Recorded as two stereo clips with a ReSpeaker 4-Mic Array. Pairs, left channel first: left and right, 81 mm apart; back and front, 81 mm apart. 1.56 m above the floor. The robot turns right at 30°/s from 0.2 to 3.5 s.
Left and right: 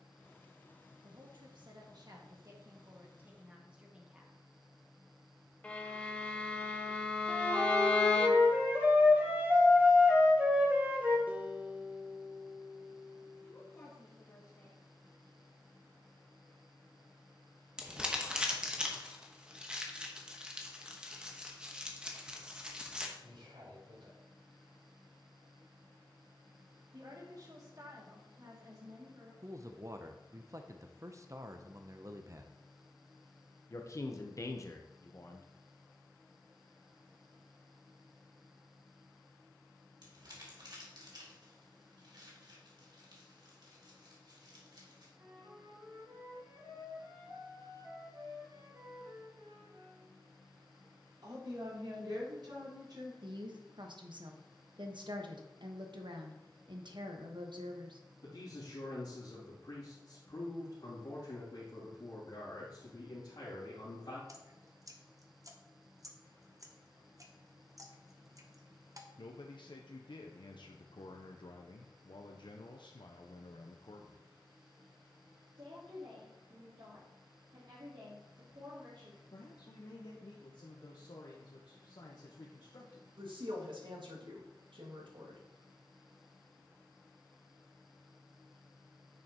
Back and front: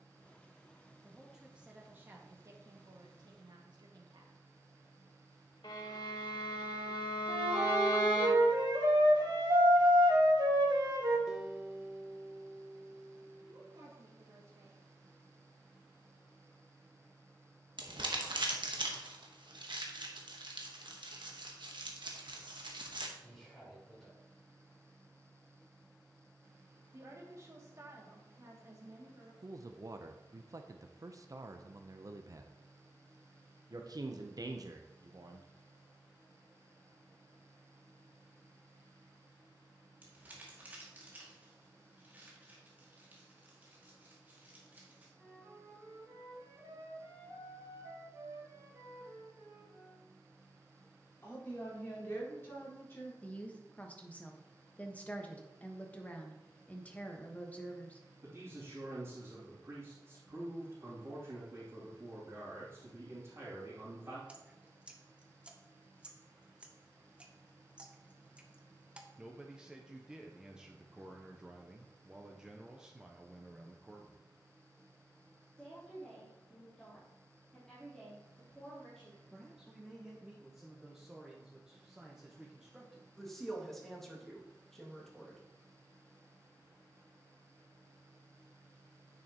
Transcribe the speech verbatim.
The whole troop set up a shout as Dick came forward, taking off his stripping cap. The artificial style has as many vertical pools of water reflected the first stars among their lily pad. Your king's in danger, he warned. I'll be on hand every time, Richard. The youth crossed himself, then started and looked around, in terror of observers. But these assurances of the priests proved, unfortunately for the poor guards, to be entirely unfounded. Nobody said you did, answered the coroner dryly, while a general smile went around the courtroom. Day after day, in the dark, and every day, the poor Richard... Perhaps we may yet meet with some of those saurians which science has reconstructed. Lucille has answered you, Jim retorted.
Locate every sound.
1.0 s a woman speaking: 90° right, 1.7 m; by 4.3 s 15° right, 1.7 m
5.6 s a violin: 165° left, 1.3 m
7.3 s a flute: 25° right, 1.7 m
11.3 s a guitar: 70° right, 0.8 m
13.4 s a woman speaking: 30° left, 2 m
17.8 s crumpling: 10° right, 1.1 m
23.2 s a man speaking: 95° right, 4.5 m
26.9 s a woman speaking: 50° right, 2.5 m
29.4 s a man speaking: 45° right, 0.5 m
33.7 s a man speaking: 40° left, 0.8 m
40.0 s crumpling: 65° right, 2 m
45.2 s a flute: 50° right, 4.5 m
51.2 s a woman speaking: 120° right, 4 m
53.2 s a woman speaking: 110° right, 1.2 m
58.2 s a man speaking: 55° left, 2.5 m
64.3 s dripping: 70° right, 0.9 m
69.2 s a man speaking: 80° left, 0.7 m
75.6 s a woman speaking: 95° right, 3 m
79.3 s a man speaking: 85° left, 1.0 m
83.2 s a woman speaking: 95° right, 2 m